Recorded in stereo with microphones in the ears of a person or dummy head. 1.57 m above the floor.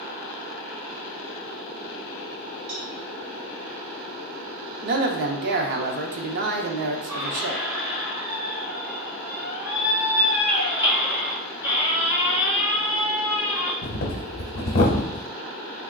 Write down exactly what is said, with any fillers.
None of them dare, however, to deny the merits of the ship.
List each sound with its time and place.
2.7 s a cowbell: 50° right (ahead or behind), 0.7 m
4.8 s a man speaking: 55° right (ahead or behind), 0.5 m
7.1 s a squeak: 15° right (ahead or behind), 1.6 m
13.8 s breathing: 60° left (ahead or behind), 0.7 m